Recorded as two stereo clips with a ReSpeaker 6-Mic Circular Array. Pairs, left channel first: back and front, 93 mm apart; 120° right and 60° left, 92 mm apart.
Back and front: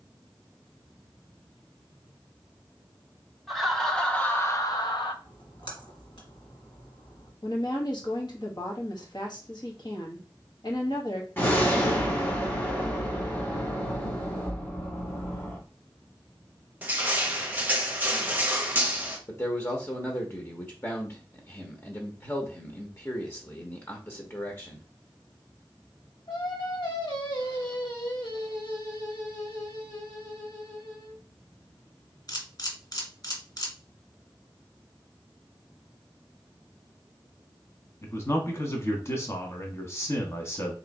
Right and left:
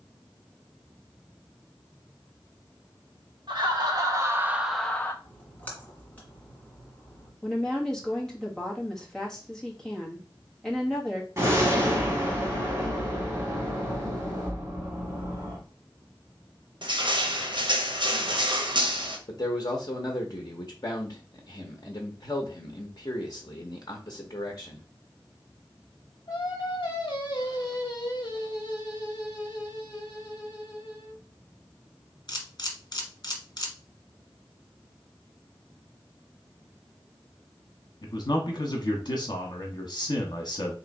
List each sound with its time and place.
3.5 s laughter: 90° left, 1.5 m; by 5.1 s 175° left, 0.8 m
5.2 s a splash: 170° left, 1.8 m
7.4 s a woman speaking: 155° left, 1.3 m
11.4 s a whoosh: 115° left, 1.5 m
16.8 s crushing: 70° left, 0.9 m
19.3 s a man speaking: 130° right, 0.9 m
26.3 s singing: 155° right, 1.4 m
32.3 s a camera shutter: 155° right, 1.4 m
38.0 s a man speaking: 130° right, 1.3 m